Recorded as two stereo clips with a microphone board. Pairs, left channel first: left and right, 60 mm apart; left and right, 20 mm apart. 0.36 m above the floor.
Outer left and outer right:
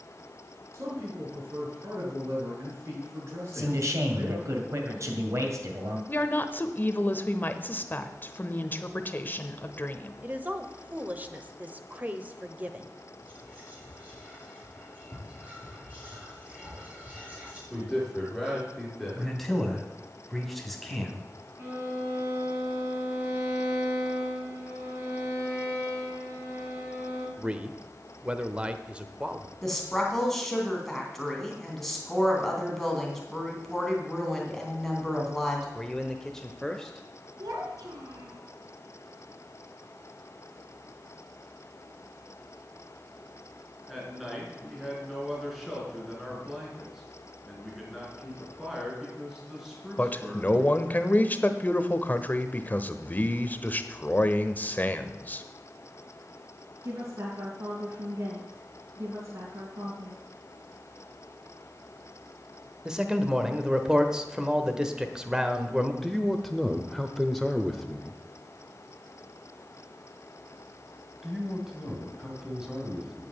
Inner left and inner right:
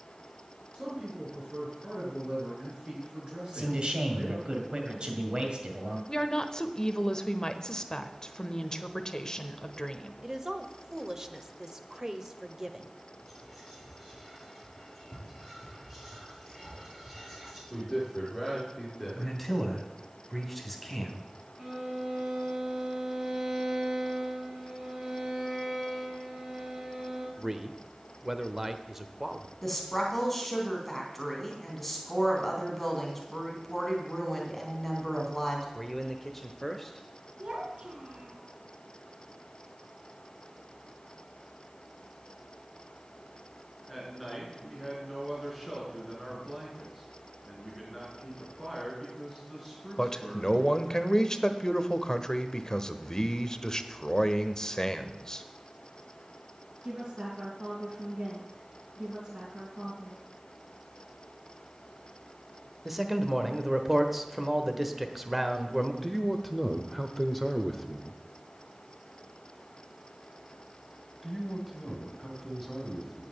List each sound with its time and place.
0.7 s a man speaking: 45° right (ahead or behind), 5.5 m
3.5 s a man speaking: 55° right (ahead or behind), 2.5 m
6.1 s a woman speaking: 30° left (ahead or behind), 1.0 m
10.2 s a woman speaking: 30° right (ahead or behind), 1.1 m
13.2 s whispering: 20° right (ahead or behind), 7 m
17.7 s a man speaking: centre (ahead or behind), 6 m
19.2 s a man speaking: 5° left (ahead or behind), 2.5 m
21.6 s a violin: 35° right (ahead or behind), 4 m
27.4 s a man speaking: 20° right (ahead or behind), 1.0 m
29.6 s a woman speaking: 5° left (ahead or behind), 3 m
35.8 s a man speaking: 10° left (ahead or behind), 1.0 m
37.4 s a child speaking: 80° right, 3 m
43.9 s a man speaking: centre (ahead or behind), 4.5 m
50.0 s a man speaking: 30° left (ahead or behind), 1.0 m
56.8 s a woman speaking: 60° right (ahead or behind), 3.5 m
62.9 s a man speaking: 10° right (ahead or behind), 1.2 m
66.0 s a man speaking: centre (ahead or behind), 0.9 m
71.2 s a man speaking: 5° right (ahead or behind), 2.5 m